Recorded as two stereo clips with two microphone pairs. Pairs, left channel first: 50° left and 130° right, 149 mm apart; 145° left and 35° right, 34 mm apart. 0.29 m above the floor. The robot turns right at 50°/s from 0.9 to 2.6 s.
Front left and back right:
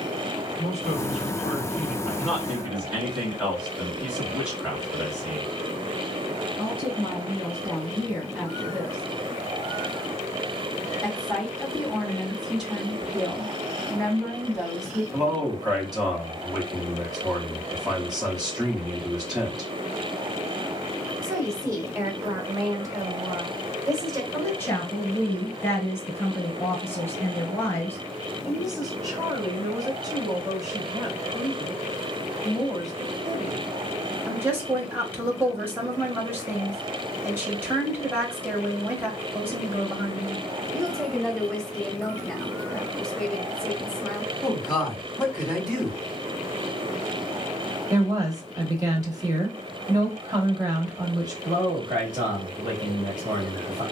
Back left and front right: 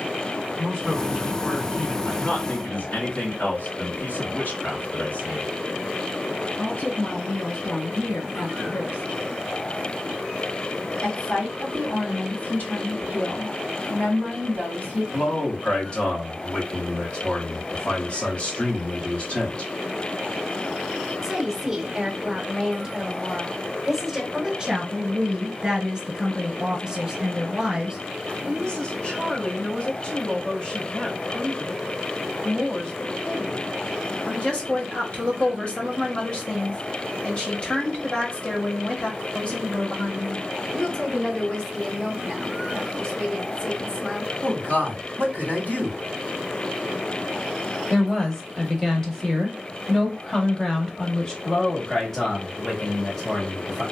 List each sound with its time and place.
0.6 s a man speaking: 95° left, 3 m; by 1.9 s 145° left, 3 m
2.0 s a man speaking: 130° left, 2 m; by 5.5 s 160° left, 2 m
6.6 s a woman speaking: 150° left, 1.9 m
11.0 s a woman speaking: 145° left, 2.5 m
15.1 s a man speaking: straight behind, 1.9 m
21.2 s a woman speaking: 100° right, 0.9 m
24.3 s a woman speaking: straight ahead, 1.5 m
28.4 s a woman speaking: 175° right, 1.2 m
34.3 s a woman speaking: 160° left, 1.1 m
40.7 s a woman speaking: 130° left, 0.9 m
44.4 s a man speaking: 145° left, 2.5 m
47.9 s a woman speaking: 160° right, 1.0 m
51.5 s a man speaking: 155° right, 1.1 m